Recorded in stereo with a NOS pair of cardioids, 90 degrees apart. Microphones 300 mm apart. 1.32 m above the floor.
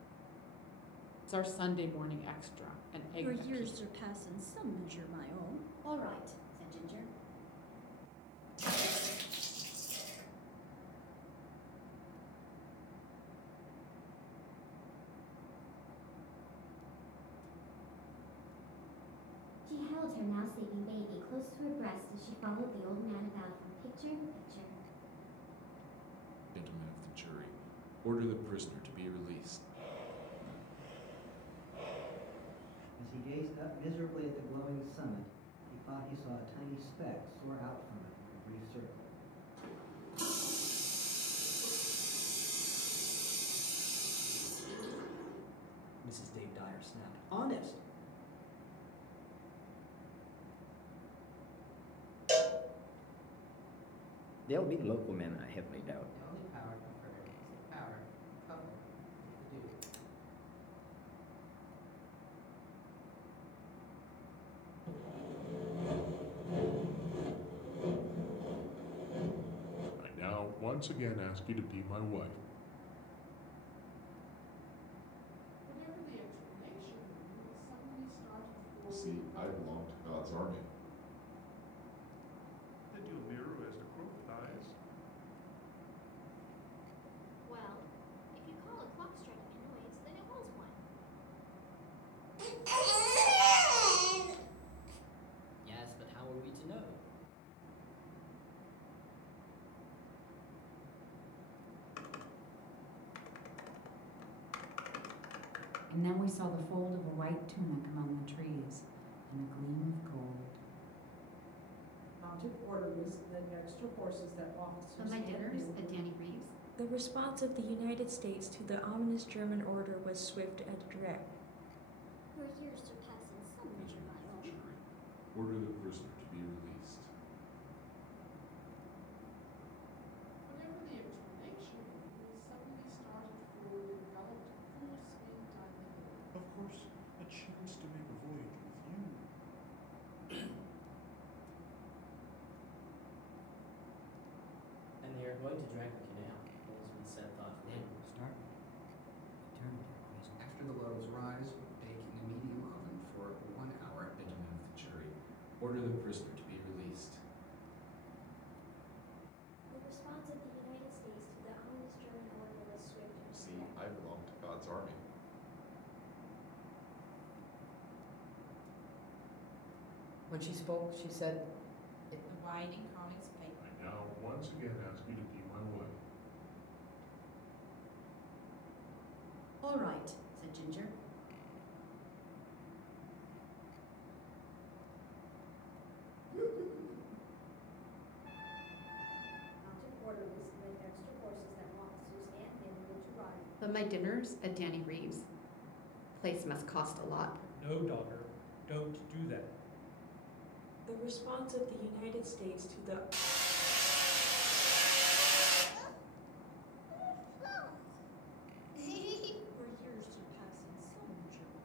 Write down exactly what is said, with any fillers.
It's our Sunday morning extra, an egg Your years surpass in some measure my own. All right, said Ginger. She held her now sleeping baby close to her breast as she followed the old man about from picture to picture. Gentlemen of the jury, order the prisoner to be released. As he gazed up miserably at the glowing summit, he thought he saw a tiny speck soar out from it in a brief circle. Missus Dave Dyer snapped. Honest! They'll be local men, I have no doubt. The only power conferred is the power of the public to do. I now once again ask you to be my wife. Whatever the explanation, somebody started. See, I belong to God's army. Then you'll mirror as the crocodiles. Well, if you call a clock striking a noise, then it was one. Yes, but how are we to know? And then we saw the fold of a white tunic among the trees, and a gleam of gold. Mounted orders, the extra horses that officers... The Legionnaires at Danny Reeves. The response of the United States to the ominous German order was swift and direct. Your years surpass in some measure my own. Jury, order the prisoner to be released. Whatever the explanation, somebody started for developed full speed diving. Of course, a chance to make a voyage with you. And they are going to drag the canal, Boltzmann said thoughtfully. Start. Return to your question. After the loaves rise, bake in a medium oven for one hour. Gentlemen of the jury, order the prisoner to be released. The response of the United States to the ominous German order was swift and See, I belong to God's army. When she spoke, she said, "It the winding comics paper." I now once again ask you to be my wife. All right, said Ginger. Mounted orders with extra horses that officers and men were to ride. But my dinners at Danny Reeves. Place must cost a lot. No, daughter, don't do that. The response of the United States to the...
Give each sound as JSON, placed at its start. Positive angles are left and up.
{"t": 1.3, "sound": "a woman speaking", "azimuth_deg": 15, "distance_m": 0.7}
{"t": 3.2, "sound": "a woman speaking", "azimuth_deg": -40, "distance_m": 0.6}
{"t": 5.8, "sound": "a woman speaking", "azimuth_deg": -20, "distance_m": 0.8}
{"t": 8.6, "sound": "a crack", "azimuth_deg": -55, "distance_m": 1.4}
{"t": 19.7, "sound": "a woman speaking", "azimuth_deg": -40, "distance_m": 0.8}
{"t": 26.6, "sound": "a man speaking", "azimuth_deg": -60, "distance_m": 0.6}
{"t": 29.7, "sound": "breathing", "azimuth_deg": -35, "distance_m": 2.0}
{"t": 33.0, "sound": "a man speaking", "azimuth_deg": -60, "distance_m": 1.0}
{"t": 39.6, "sound": "a running tap", "azimuth_deg": -55, "distance_m": 1.8}
{"t": 46.0, "sound": "a man speaking", "azimuth_deg": 40, "distance_m": 0.7}
{"t": 52.3, "sound": "a cowbell", "azimuth_deg": -25, "distance_m": 1.6}
{"t": 54.5, "sound": "a man speaking", "azimuth_deg": 5, "distance_m": 0.5}
{"t": 56.1, "sound": "a man speaking", "azimuth_deg": -70, "distance_m": 1.7}
{"t": 59.8, "sound": "a finger snap", "azimuth_deg": -15, "distance_m": 0.7}
{"t": 64.9, "sound": "sawing", "azimuth_deg": -20, "distance_m": 1.6}
{"t": 70.0, "sound": "a man speaking", "azimuth_deg": 20, "distance_m": 0.5}
{"t": 75.7, "sound": "a woman speaking", "azimuth_deg": -55, "distance_m": 1.7}
{"t": 78.9, "sound": "a man speaking", "azimuth_deg": -25, "distance_m": 2.0}
{"t": 82.9, "sound": "a man speaking", "azimuth_deg": 50, "distance_m": 0.8}
{"t": 87.5, "sound": "a woman speaking", "azimuth_deg": 5, "distance_m": 0.8}
{"t": 92.4, "sound": "a baby crying", "azimuth_deg": -70, "distance_m": 1.0}
{"t": 95.6, "sound": "a man speaking", "azimuth_deg": -5, "distance_m": 0.9}
{"t": 102.0, "sound": "typing on a keyboard", "azimuth_deg": 60, "distance_m": 0.8}
{"t": 105.9, "sound": "a woman speaking", "azimuth_deg": -60, "distance_m": 1.1}
{"t": 112.2, "sound": "a woman speaking", "azimuth_deg": -65, "distance_m": 2.5}
{"t": 115.0, "sound": "a woman speaking", "azimuth_deg": -55, "distance_m": 0.7}
{"t": 116.8, "sound": "a woman speaking", "azimuth_deg": -35, "distance_m": 0.6}
{"t": 122.3, "sound": "a woman speaking", "azimuth_deg": -15, "distance_m": 0.8}
{"t": 123.8, "sound": "a man speaking", "azimuth_deg": -5, "distance_m": 1.2}
{"t": 130.5, "sound": "a woman speaking", "azimuth_deg": -40, "distance_m": 1.8}
{"t": 136.3, "sound": "a man speaking", "azimuth_deg": -30, "distance_m": 0.6}
{"t": 140.3, "sound": "throat clearing", "azimuth_deg": -20, "distance_m": 1.1}
{"t": 145.0, "sound": "a man speaking", "azimuth_deg": -35, "distance_m": 1.0}
{"t": 147.7, "sound": "a man speaking", "azimuth_deg": 65, "distance_m": 0.9}
{"t": 150.4, "sound": "a man speaking", "azimuth_deg": -55, "distance_m": 1.4}
{"t": 154.2, "sound": "a man speaking", "azimuth_deg": -65, "distance_m": 2.0}
{"t": 159.7, "sound": "a woman speaking", "azimuth_deg": -25, "distance_m": 1.1}
{"t": 163.3, "sound": "a man speaking", "azimuth_deg": -5, "distance_m": 0.9}
{"t": 170.3, "sound": "a man speaking", "azimuth_deg": -10, "distance_m": 1.0}
{"t": 172.3, "sound": "a woman speaking", "azimuth_deg": -65, "distance_m": 1.3}
{"t": 173.6, "sound": "a man speaking", "azimuth_deg": -70, "distance_m": 2.5}
{"t": 179.6, "sound": "a woman speaking", "azimuth_deg": -45, "distance_m": 1.1}
{"t": 186.3, "sound": "laughter", "azimuth_deg": -25, "distance_m": 1.8}
{"t": 188.2, "sound": "a trumpet", "azimuth_deg": -70, "distance_m": 1.5}
{"t": 189.6, "sound": "a woman speaking", "azimuth_deg": -45, "distance_m": 2.0}
{"t": 193.6, "sound": "a woman speaking", "azimuth_deg": 30, "distance_m": 0.7}
{"t": 197.6, "sound": "a woman speaking", "azimuth_deg": 30, "distance_m": 0.8}
{"t": 200.9, "sound": "a woman speaking", "azimuth_deg": -30, "distance_m": 1.5}
{"t": 203.1, "sound": "hammering", "azimuth_deg": -60, "distance_m": 1.4}
{"t": 205.7, "sound": "a child speaking", "azimuth_deg": 55, "distance_m": 0.8}
{"t": 209.5, "sound": "a woman speaking", "azimuth_deg": -10, "distance_m": 1.1}